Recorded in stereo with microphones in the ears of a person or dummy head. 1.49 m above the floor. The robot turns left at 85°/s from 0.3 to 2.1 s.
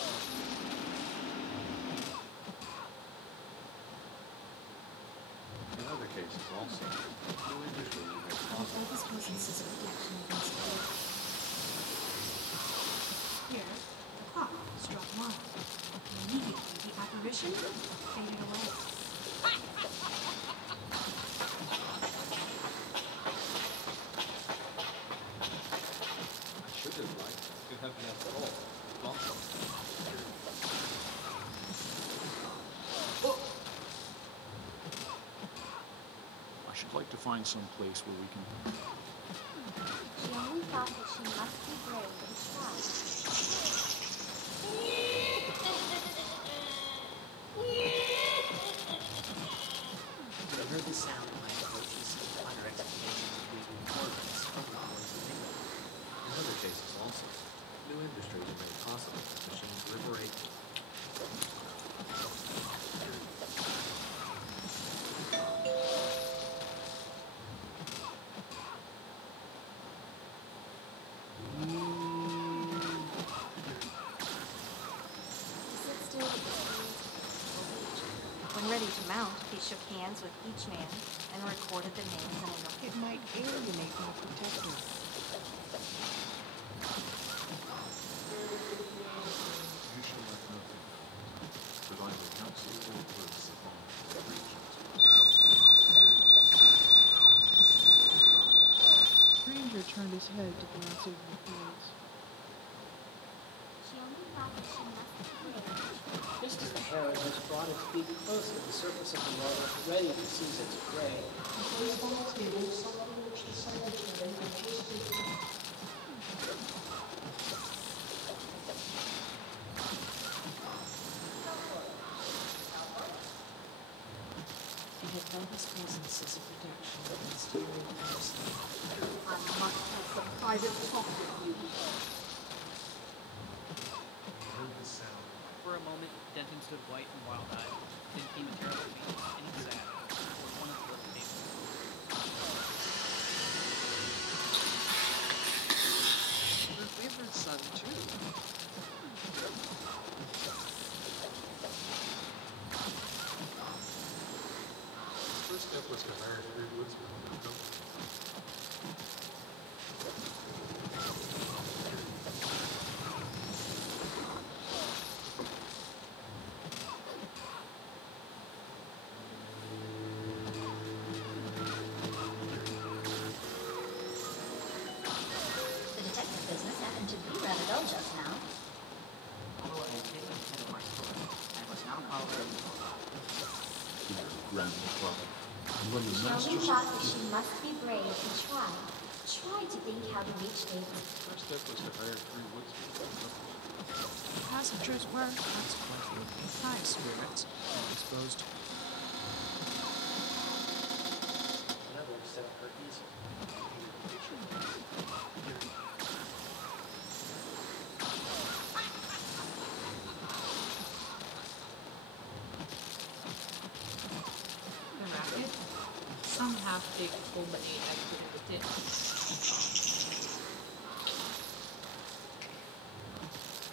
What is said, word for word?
In other cases also, no individual will make possible. This process is a reflection against the earth. Here, the clock struck one. Immediately, the apparition faded away. I should have liked to have left all. Lots of I should like to find some place where we can... She only thought that she must be brave and try. I heard the sound of my approaches under expectations of losing importance from knowledge and thinking. In other cases also, new industries are made possible as machines liberate. When ready to mount, he shook hands with each man and recorded the names in a notebook. It might alienate my protectors. You shall let nothing, but I will counsel all words upon the regions. Ranger turned his head to glance over the fields. She only thought that she must be brave. Just as the heron has brought its beak close to the surface of the water, ready to seize its prey. He had felt his presence as a protection against evil and mercy. I must have some private talk with you. For a moment, Denton stood white and wild-eyed. Then came a terrible pain, and he sat toward one of the little tables. Her favorite son, too. The first step was to hire three woodsmen to come. Just now. Although I had taken the head of my story, I was now called Grand Father. And when the master thought that she must be brave and try, try to think how to reach David. The first step was to hire three woodsmen. The passengers were consequently in high spirits and disposed to. Another set her easel. Some half-baked company I put in the tin.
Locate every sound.
5.8 s a man speaking: centre (ahead or behind), 2.5 m
8.5 s a woman speaking: 50° right (ahead or behind), 7.5 m
10.9 s frying: 45° right (ahead or behind), 6.5 m
13.5 s a woman speaking: 85° right, 3.5 m
19.4 s laughter: 20° left (ahead or behind), 1.0 m
21.4 s running footsteps: 50° right (ahead or behind), 5.5 m; by 26.3 s 30° right (ahead or behind), 7 m
26.6 s a man speaking: centre (ahead or behind), 3 m
33.2 s a shout: 75° right (ahead or behind), 4 m
36.7 s a man speaking: 70° right (ahead or behind), 0.9 m
38.6 s a snare drum: 65° right (ahead or behind), 2.0 m
40.2 s a woman speaking: 25° right (ahead or behind), 1.8 m
42.6 s crumpling: 55° right (ahead or behind), 5.5 m
44.6 s laughter: 40° left (ahead or behind), 1.2 m
50.5 s a man speaking: 70° right (ahead or behind), 3.5 m
56.2 s a man speaking: 65° left (ahead or behind), 2.5 m
60.4 s chewing: 35° left (ahead or behind), 0.8 m
65.3 s a doorbell: 45° right (ahead or behind), 0.8 m
71.3 s an alarm: 30° right (ahead or behind), 2.5 m
75.7 s a woman speaking: 70° right (ahead or behind), 3 m
78.5 s a woman speaking: 15° right (ahead or behind), 1.7 m
82.8 s a woman speaking: 40° right (ahead or behind), 0.9 m
88.3 s a woman speaking: 5° right (ahead or behind), 10 m
89.9 s a man speaking: 30° right (ahead or behind), 4 m
95.0 s a fire alarm: 30° left (ahead or behind), 6.5 m
99.5 s a woman speaking: 5° right (ahead or behind), 1.0 m
103.8 s a woman speaking: 40° left (ahead or behind), 2.5 m
106.4 s a man speaking: 15° left (ahead or behind), 3.5 m
111.5 s a woman speaking: 35° right (ahead or behind), 9.5 m
115.1 s a clink: 55° right (ahead or behind), 3 m
121.4 s a woman speaking: 40° right (ahead or behind), 10 m
125.0 s a woman speaking: 30° left (ahead or behind), 2.5 m
127.5 s footsteps: centre (ahead or behind), 2.5 m; by 129.2 s 20° left (ahead or behind), 2 m
129.3 s a woman speaking: 65° right (ahead or behind), 3 m
134.3 s a man speaking: 40° left (ahead or behind), 6.5 m
135.6 s a man speaking: 30° left (ahead or behind), 0.6 m
142.6 s a blender: 40° right (ahead or behind), 8.5 m
144.5 s tearing paper: 60° right (ahead or behind), 2.5 m
146.8 s a woman speaking: 70° left (ahead or behind), 1.1 m
155.3 s a man speaking: 85° right, 6 m
160.4 s a drill: 35° right (ahead or behind), 6 m
164.0 s a thud: 65° left (ahead or behind), 1.9 m
167.0 s a whoosh: 60° left (ahead or behind), 1.4 m
169.1 s a microwave: 30° left (ahead or behind), 2 m
173.4 s a piano: 5° right (ahead or behind), 4 m
176.0 s a woman speaking: 5° left (ahead or behind), 6 m
179.6 s a man speaking: 5° right (ahead or behind), 9.5 m
184.1 s a man speaking: 20° left (ahead or behind), 2.5 m
186.1 s a woman speaking: 30° right (ahead or behind), 6.5 m
191.1 s a man speaking: 20° left (ahead or behind), 1.8 m
194.3 s a woman speaking: 75° right (ahead or behind), 0.6 m
198.5 s a cupboard door: 80° right, 5.5 m
201.8 s a man speaking: 15° left (ahead or behind), 3.5 m
208.7 s laughter: 15° right (ahead or behind), 4 m
215.0 s a woman speaking: 75° right (ahead or behind), 2 m
218.7 s crumpling: 45° right (ahead or behind), 2.5 m
220.6 s a pop: 15° left (ahead or behind), 4.5 m
222.4 s a finger snap: 25° left (ahead or behind), 6 m